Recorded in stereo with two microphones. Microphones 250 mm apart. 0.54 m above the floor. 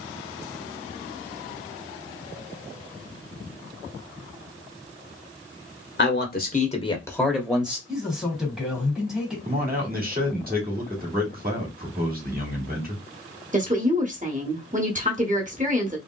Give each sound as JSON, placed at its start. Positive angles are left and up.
{"t": 6.0, "sound": "a man speaking", "side_deg": 50, "distance_m": 1.2}
{"t": 7.9, "sound": "a man speaking", "side_deg": 0, "distance_m": 1.4}
{"t": 9.4, "sound": "a man speaking", "side_deg": -35, "distance_m": 1.4}
{"t": 13.5, "sound": "a woman speaking", "side_deg": -30, "distance_m": 1.0}